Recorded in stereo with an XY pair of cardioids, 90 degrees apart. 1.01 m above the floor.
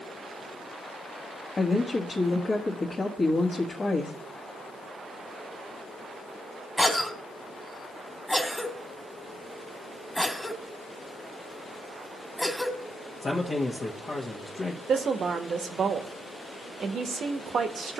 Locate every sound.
1.6 s a woman speaking: 35° left, 1.4 m
6.8 s a cough: 15° left, 2 m
13.2 s a man speaking: 40° left, 1.3 m
14.9 s a woman speaking: 60° right, 1.1 m